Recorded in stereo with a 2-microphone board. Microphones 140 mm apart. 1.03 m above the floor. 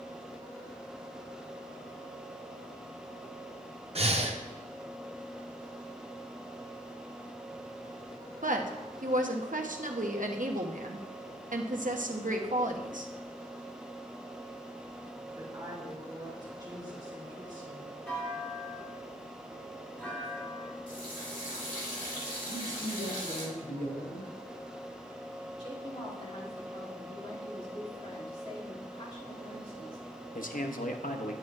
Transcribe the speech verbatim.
But he was unquestionably an able man, and possessed some great qualities. But I will go up to Jesus and kiss him. Shaking off the hands of the Roman, he went to his good friend, saying with passionate earnestness, his hands lay idly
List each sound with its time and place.
4.0 s breathing: 50° right (ahead or behind), 0.9 m
8.4 s a woman speaking: 70° right (ahead or behind), 1.1 m
15.3 s a woman speaking: 30° right (ahead or behind), 4.5 m
18.1 s a clunk: 10° left (ahead or behind), 5 m
20.9 s a running tap: 75° left (ahead or behind), 2.5 m
22.5 s a man speaking: 85° left, 5 m
25.6 s a woman speaking: 45° left (ahead or behind), 3 m
30.4 s a man speaking: 75° left (ahead or behind), 1.0 m